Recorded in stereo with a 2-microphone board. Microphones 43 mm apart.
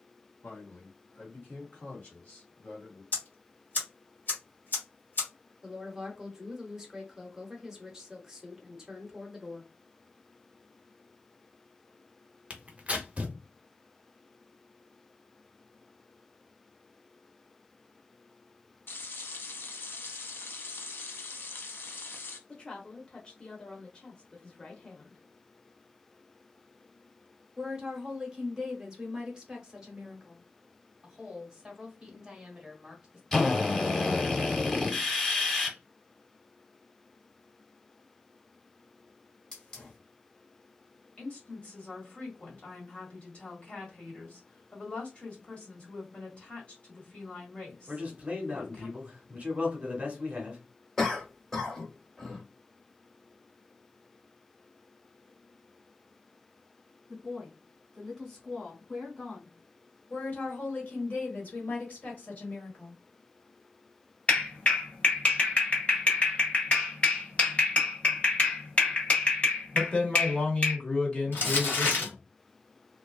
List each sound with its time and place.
0.4 s a man speaking: 60° left (ahead or behind), 1.9 m; by 3.0 s 30° left (ahead or behind), 1.7 m
3.1 s ticking: 45° left (ahead or behind), 1.5 m
5.6 s a woman speaking: 10° right (ahead or behind), 0.8 m
12.5 s tearing paper: 30° right (ahead or behind), 0.6 m
18.9 s frying: 65° left (ahead or behind), 0.6 m
22.5 s a woman speaking: 25° left (ahead or behind), 0.9 m
27.6 s a woman speaking: 20° right (ahead or behind), 1.0 m
31.0 s a woman speaking: 15° right (ahead or behind), 1.2 m
33.3 s a drill: 15° left (ahead or behind), 0.9 m
39.5 s a hiss: 20° left (ahead or behind), 1.1 m
41.2 s a woman speaking: 30° left (ahead or behind), 1.4 m
47.9 s a man speaking: 35° right (ahead or behind), 1.1 m
51.0 s a cough: 10° left (ahead or behind), 1.4 m
57.1 s a woman speaking: 5° left (ahead or behind), 1.7 m
60.1 s a woman speaking: 40° left (ahead or behind), 1.7 m
64.3 s a clap: 30° left (ahead or behind), 1.5 m
69.8 s a man speaking: 25° left (ahead or behind), 1.1 m
71.3 s crumpling: 55° left (ahead or behind), 1.7 m